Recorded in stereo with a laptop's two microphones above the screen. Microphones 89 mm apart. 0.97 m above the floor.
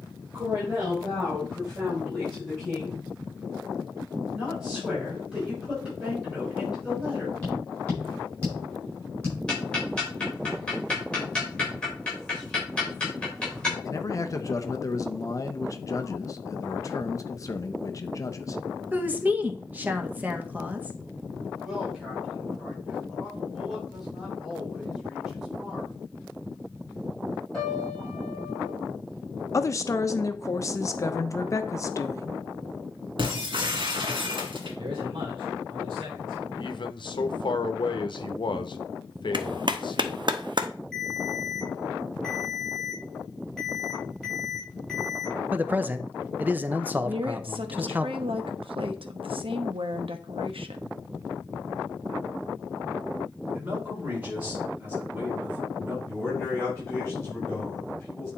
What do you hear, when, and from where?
0.3 s a woman speaking: 20° right (ahead or behind), 3.5 m; by 3.1 s 5° left (ahead or behind), 5.5 m
4.3 s a woman speaking: 10° right (ahead or behind), 6 m
7.4 s tapping: 15° left (ahead or behind), 5.5 m
9.5 s ticking: 10° left (ahead or behind), 3.5 m
13.8 s a man speaking: 35° left (ahead or behind), 0.7 m
18.9 s a woman speaking: 20° right (ahead or behind), 1.4 m
21.6 s a man speaking: 5° right (ahead or behind), 3.5 m
27.5 s a piano: 5° left (ahead or behind), 4.5 m
29.5 s a woman speaking: 35° left (ahead or behind), 0.9 m
33.2 s breaking glass: 65° right (ahead or behind), 2 m
34.8 s a man speaking: 65° right (ahead or behind), 2.5 m
36.6 s a man speaking: 60° left (ahead or behind), 1.0 m
39.3 s a clap: 60° right (ahead or behind), 0.7 m
40.9 s a ringtone: 5° left (ahead or behind), 4 m
45.5 s a man speaking: 20° right (ahead or behind), 0.6 m
47.1 s a woman speaking: 80° right, 0.9 m
53.5 s a man speaking: 20° right (ahead or behind), 4 m
56.1 s a man speaking: 20° left (ahead or behind), 4.5 m